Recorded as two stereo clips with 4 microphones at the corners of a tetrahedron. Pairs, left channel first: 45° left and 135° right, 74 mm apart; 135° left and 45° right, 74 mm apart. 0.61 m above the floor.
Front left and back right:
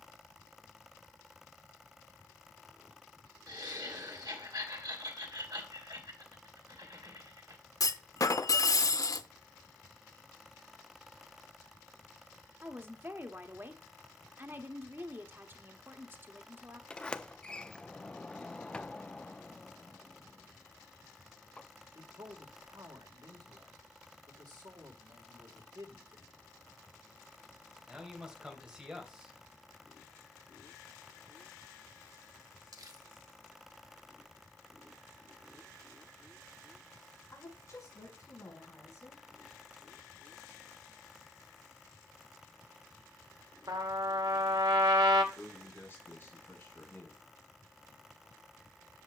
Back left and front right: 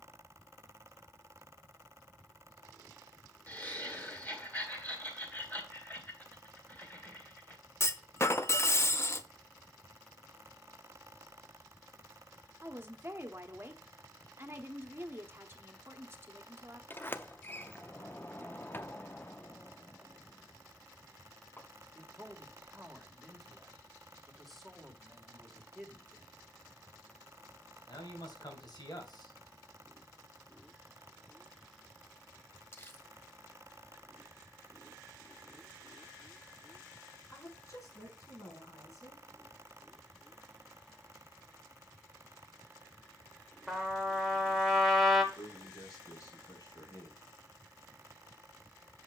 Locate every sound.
3.5 s laughter: 160° right, 3 m
7.8 s a clunk: 85° left, 0.6 m
12.6 s a woman speaking: 85° right, 1.1 m
16.9 s a sliding door: 110° left, 0.5 m
21.9 s a man speaking: 135° right, 2.5 m
27.9 s a man speaking: 150° left, 3 m
32.7 s crumpling: 170° right, 1.4 m
37.3 s a woman speaking: 90° left, 5.5 m
43.7 s a trumpet: 135° right, 1.9 m
45.3 s a man speaking: 110° left, 6 m